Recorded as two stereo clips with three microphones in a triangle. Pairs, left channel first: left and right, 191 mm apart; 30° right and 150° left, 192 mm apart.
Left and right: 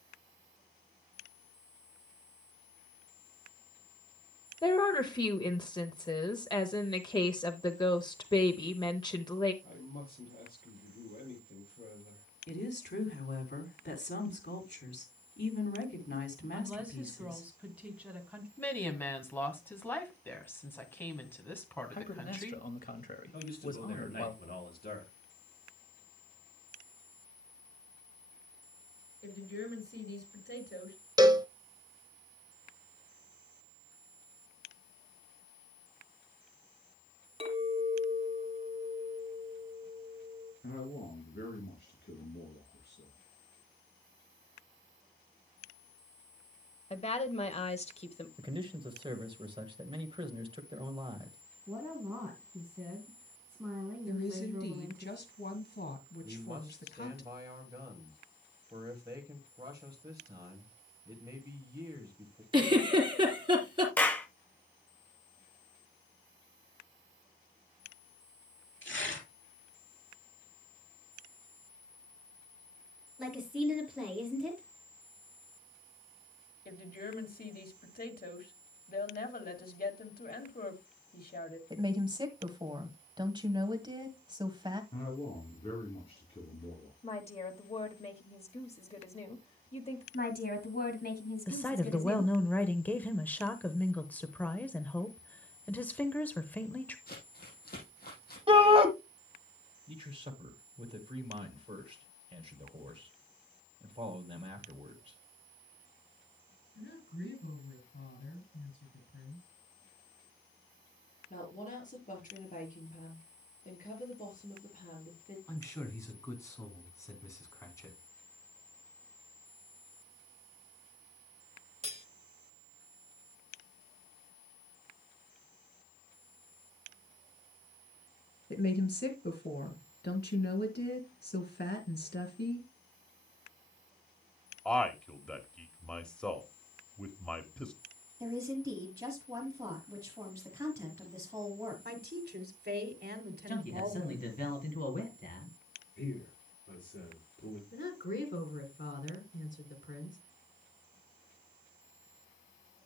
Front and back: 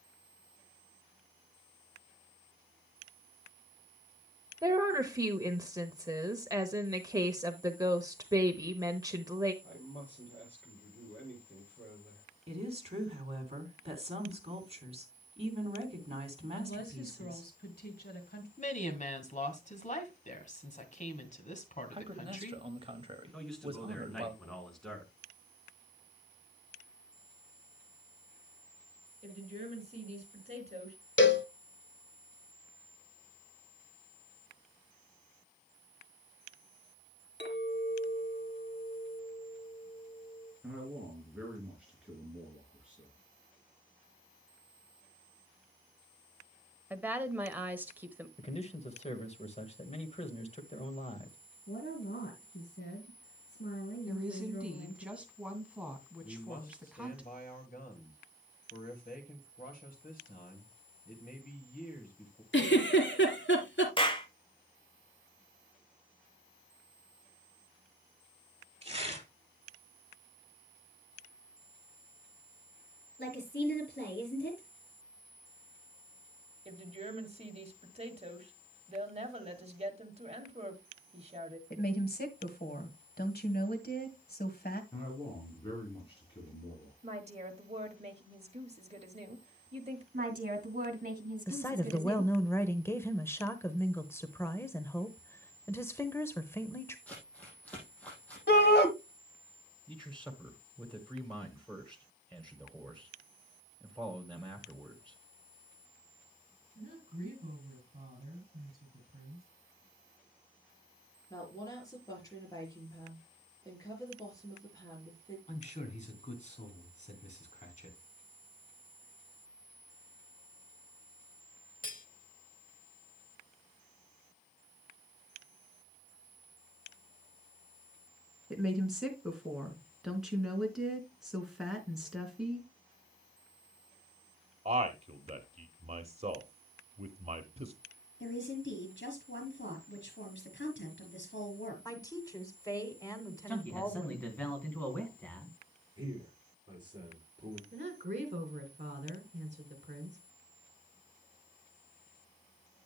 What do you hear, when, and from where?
4.6 s a woman speaking: 110° left, 0.9 m
9.6 s a man speaking: 50° left, 7 m
12.5 s a woman speaking: 95° left, 3 m
16.5 s a woman speaking: 5° right, 3 m
18.6 s a woman speaking: 10° left, 2 m
21.9 s a man speaking: 105° left, 1.4 m
23.3 s a man speaking: 55° left, 4 m
29.2 s a woman speaking: 100° left, 4.5 m
31.2 s a cowbell: 20° right, 0.8 m
37.4 s a clink: 30° right, 2.5 m
40.6 s a man speaking: 65° left, 3.5 m
46.9 s a woman speaking: 75° left, 1.2 m
48.4 s a man speaking: 50° right, 1.6 m
51.7 s a woman speaking: 10° right, 3 m
54.1 s a woman speaking: 65° left, 2 m
56.2 s a man speaking: 30° right, 2 m
62.5 s a giggle: 25° right, 3 m
64.0 s a clap: 15° left, 1.3 m
68.8 s tearing paper: 95° left, 3 m
73.2 s a woman speaking: straight ahead, 6.5 m
76.7 s a woman speaking: 105° left, 2 m
81.7 s a woman speaking: 30° right, 2 m
84.9 s a man speaking: 30° left, 4 m
87.0 s a woman speaking: 120° left, 1.3 m
90.1 s a woman speaking: 110° left, 3 m
91.5 s a woman speaking: 20° left, 0.9 m
97.1 s crumpling: 50° left, 5.5 m
98.5 s a shout: 30° right, 1.7 m
99.9 s a man speaking: 115° right, 1.7 m
106.8 s a woman speaking: 95° left, 6.5 m
111.3 s a woman speaking: 40° left, 5.5 m
115.5 s a man speaking: 15° left, 4 m
121.8 s cutlery clinking: 45° right, 0.9 m
128.5 s a woman speaking: 60° left, 3.5 m
134.7 s a man speaking: 170° left, 1.1 m
138.2 s a woman speaking: 15° right, 5.5 m
141.8 s a woman speaking: 100° right, 2 m
143.5 s a man speaking: 50° left, 3 m
146.0 s a man speaking: 85° left, 6 m
147.7 s a woman speaking: 100° left, 3 m